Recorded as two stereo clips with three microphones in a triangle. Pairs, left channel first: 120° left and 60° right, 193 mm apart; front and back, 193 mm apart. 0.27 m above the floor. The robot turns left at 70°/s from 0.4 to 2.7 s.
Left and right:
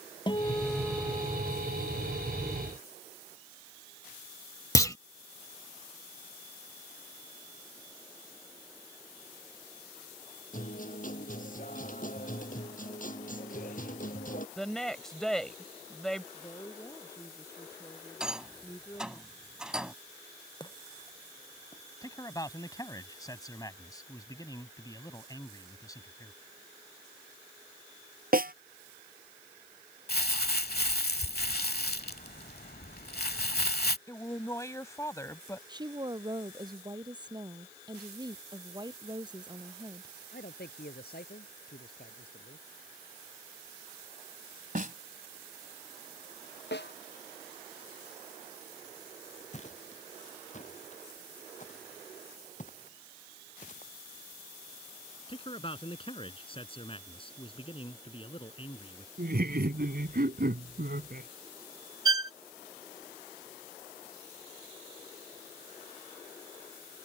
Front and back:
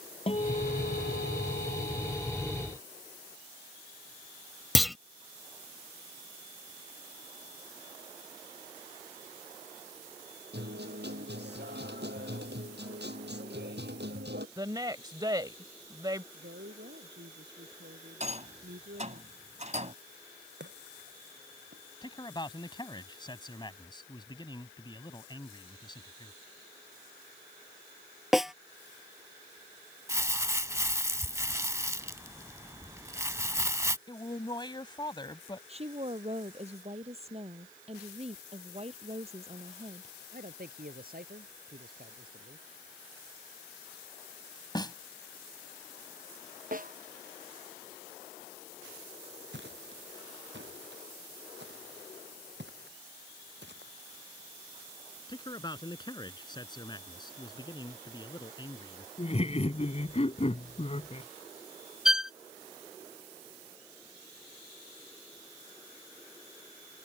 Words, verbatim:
The next day, they... Very well. You just recorded. You did. Take her about in the carriage, said Sir Magnus, who was beginning to be a little angry with this interference. It will annoy your father, but... She wore a robe as white as snow, and a wreath of white roses on her head. I don't think he is a cipher, Tudor cried instantly. Take her about in the carriage, said Sir Magnus, who was beginning to be a little angry. Okay.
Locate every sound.
0.3 s a guitar: 55° left; by 2.7 s 105° right
4.8 s a clunk: 90° left
10.5 s a guitar: 160° left
14.6 s a woman speaking: 155° right
16.3 s a woman speaking: 165° right
18.2 s a rattle: 145° right
20.6 s a splash: 175° right
22.0 s a man speaking: 55° left
28.3 s a snare drum: 90° right
30.1 s crumpling: 110° left
34.1 s a woman speaking: 55° left
35.7 s a woman speaking: 125° right
40.3 s a man speaking: 145° left
44.8 s a snare drum: 60° right
46.7 s a snare drum: 140° left
49.5 s footsteps: 170° left; by 53.9 s 165° left
55.3 s a man speaking: 65° left
59.2 s laughter: 50° right
62.0 s a violin: 95° right